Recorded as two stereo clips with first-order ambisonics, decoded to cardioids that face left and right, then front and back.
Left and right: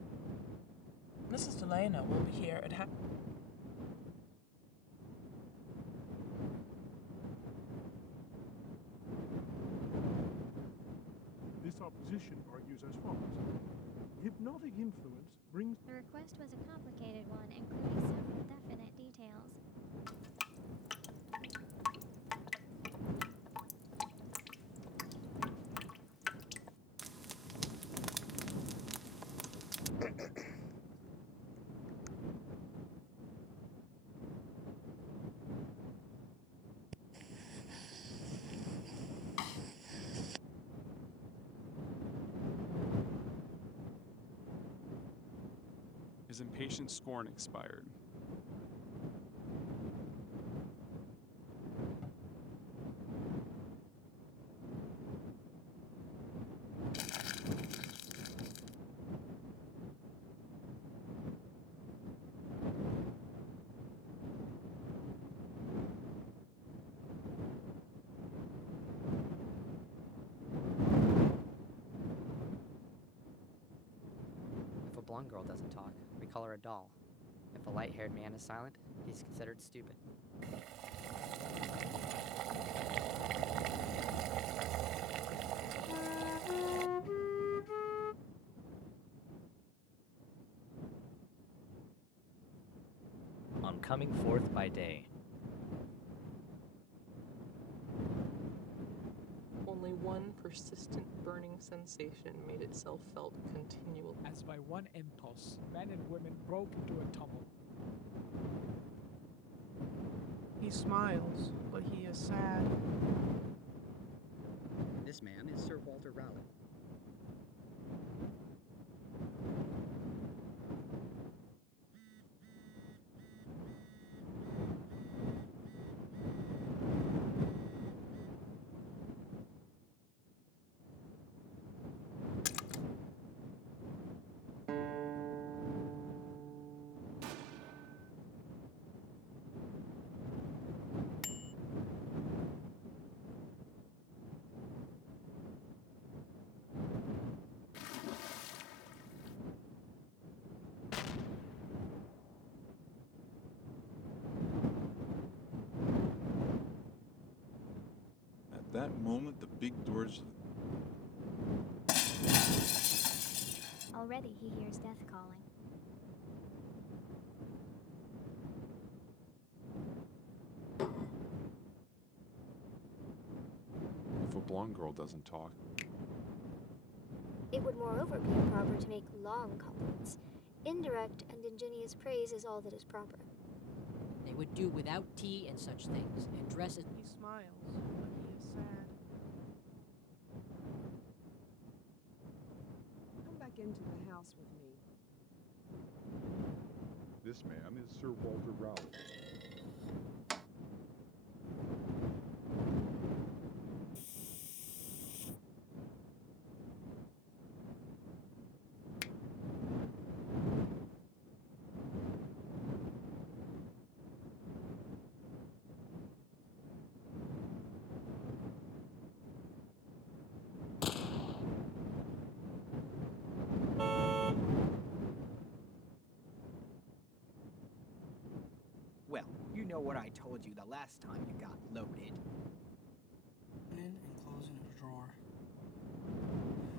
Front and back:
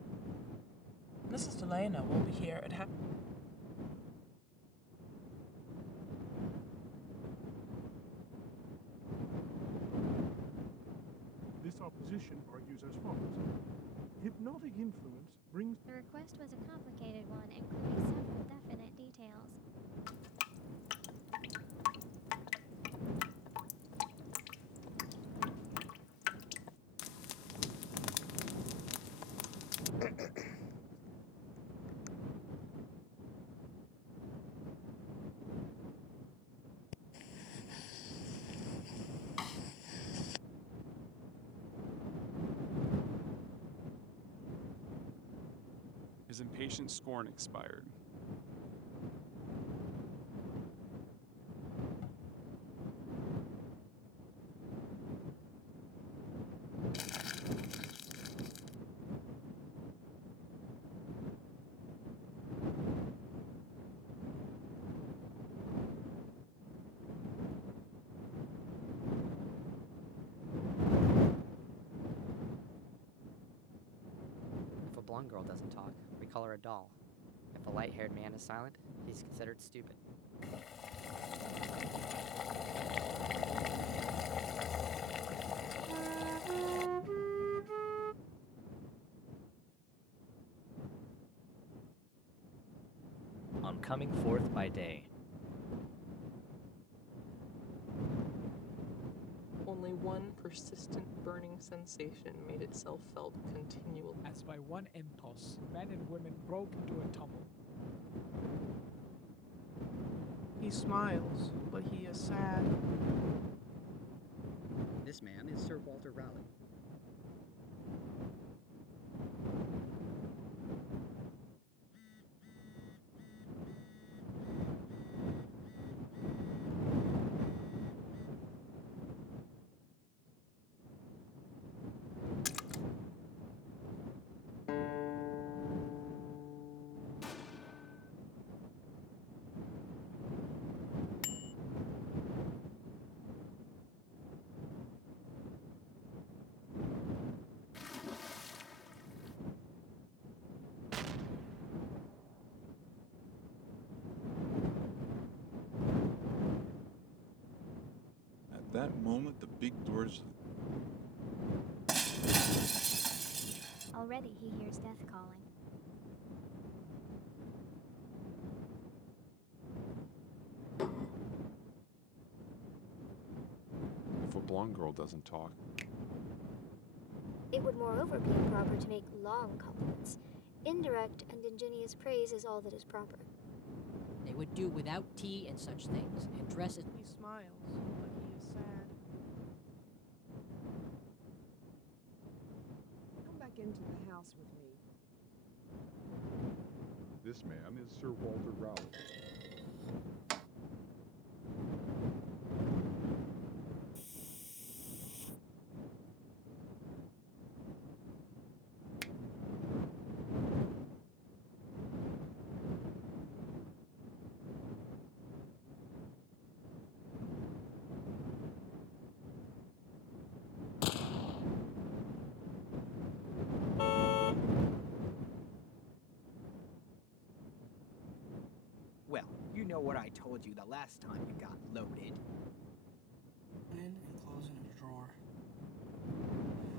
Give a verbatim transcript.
Missus Delano will be here at half. This opposition argues as follows. Hypnotic influence brings... The request was a complicated one, including several definite details. His impatient scorn expired. If a blonde girl doesn't talk, we call her a doll. If a light-haired man is silent, he's considered stupid. On coming forth by day. Only one persistent burning sensation made itself felt continually. As by one impulse, men and women broke into a tumult. He smiles, but he is sad. This man is Sir Walter Raleigh. At that moment, the big doors... Already he hears death calling. If a blonde girl doesn't talk... It would moreover be improper to make long compliments. Indirect and ingenious praise is all that is proper. They would do without tea and such things, and dress as... He smiles, but he is sad. Come back into the house with me. This man is Sir Walter Raleigh. Well, you know what I told you the last time you got loaded. In and close in a drawer.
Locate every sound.
1.3 s a woman speaking: 90° left
11.6 s a man speaking: 135° left
15.9 s a woman speaking: 130° right
20.1 s dripping: 15° left
27.0 s frying: 10° right
30.0 s throat clearing: 15° left
36.9 s breathing: 25° right
39.4 s a snare drum: 70° left
46.3 s a man speaking: 155° left
52.0 s a cupboard door: 10° left
56.9 s crumpling: 60° left
74.9 s a man speaking: straight behind
80.4 s boiling: 60° right
85.9 s a flute: 130° left
93.6 s a man speaking: 85° left
99.7 s a woman speaking: 55° right
104.2 s a man speaking: 70° left
110.6 s a woman speaking: 75° right
115.0 s a man speaking: 55° left
121.7 s a phone buzzing: 55° right
132.4 s a splash: 65° left
134.7 s a guitar: 40° right
137.2 s an explosion: 75° right
141.2 s a bicycle bell: 15° left
147.7 s a splash: 75° left
150.9 s an explosion: 130° left
158.5 s a man speaking: 160° left
161.9 s breaking glass: 110° left
163.9 s a woman speaking: 135° left
170.8 s dishes clattering: 55° left
174.2 s a man speaking: straight ahead
175.8 s a finger snap: 90° left
177.5 s a woman speaking: 15° left
184.2 s a man speaking: 75° left
186.9 s a woman speaking: 85° right
193.2 s a woman speaking: 145° left
197.2 s a man speaking: 130° right
198.8 s a clunk: 160° right
203.9 s a hiss: 85° left
209.0 s a finger snap: 100° left
220.8 s a gunshot: 25° left
223.8 s a car horn: 20° right
229.1 s a man speaking: 5° right
233.7 s a drawer: 135° left